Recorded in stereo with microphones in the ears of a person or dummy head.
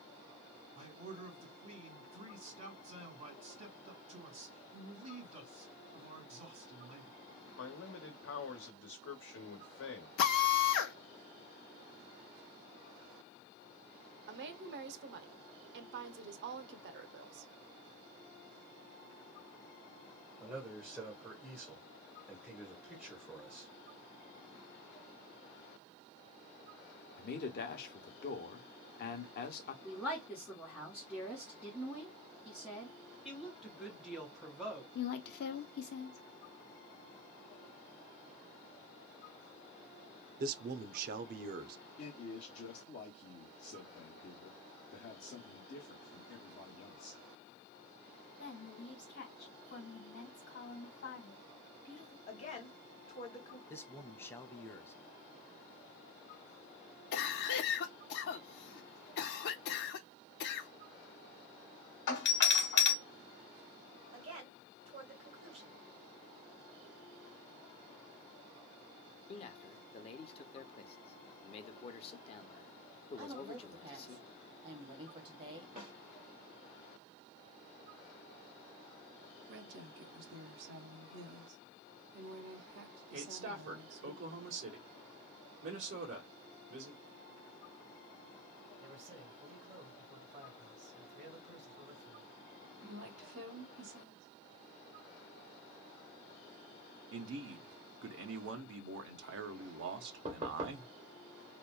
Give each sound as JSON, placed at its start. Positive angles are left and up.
{"t": 0.8, "sound": "a man speaking", "side_deg": -35, "distance_m": 1.9}
{"t": 7.6, "sound": "a man speaking", "side_deg": 75, "distance_m": 1.1}
{"t": 10.2, "sound": "a drill", "side_deg": 65, "distance_m": 0.6}
{"t": 14.3, "sound": "a woman speaking", "side_deg": -70, "distance_m": 0.7}
{"t": 20.4, "sound": "a man speaking", "side_deg": 0, "distance_m": 1.1}
{"t": 27.2, "sound": "a man speaking", "side_deg": 60, "distance_m": 0.7}
{"t": 29.8, "sound": "a woman speaking", "side_deg": 0, "distance_m": 0.9}
{"t": 33.2, "sound": "a woman speaking", "side_deg": 0, "distance_m": 1.3}
{"t": 35.0, "sound": "a woman speaking", "side_deg": 65, "distance_m": 0.7}
{"t": 40.4, "sound": "a man speaking", "side_deg": -55, "distance_m": 0.5}
{"t": 42.0, "sound": "a man speaking", "side_deg": 45, "distance_m": 0.7}
{"t": 48.4, "sound": "a woman speaking", "side_deg": 55, "distance_m": 1.6}
{"t": 52.3, "sound": "a woman speaking", "side_deg": 40, "distance_m": 1.2}
{"t": 53.7, "sound": "a man speaking", "side_deg": 15, "distance_m": 0.6}
{"t": 57.1, "sound": "a cough", "side_deg": 70, "distance_m": 0.6}
{"t": 62.1, "sound": "a doorbell", "side_deg": 65, "distance_m": 1.0}
{"t": 64.1, "sound": "a woman speaking", "side_deg": -35, "distance_m": 1.8}
{"t": 69.3, "sound": "a man speaking", "side_deg": 35, "distance_m": 0.6}
{"t": 73.2, "sound": "a woman speaking", "side_deg": -40, "distance_m": 0.9}
{"t": 75.8, "sound": "a snare drum", "side_deg": -35, "distance_m": 1.3}
{"t": 79.5, "sound": "a woman speaking", "side_deg": -50, "distance_m": 0.6}
{"t": 83.1, "sound": "a woman speaking", "side_deg": -55, "distance_m": 1.3}
{"t": 88.8, "sound": "a man speaking", "side_deg": -40, "distance_m": 1.7}
{"t": 92.8, "sound": "a woman speaking", "side_deg": -50, "distance_m": 1.5}
{"t": 97.1, "sound": "a man speaking", "side_deg": -65, "distance_m": 0.6}
{"t": 100.2, "sound": "knocking", "side_deg": -40, "distance_m": 0.6}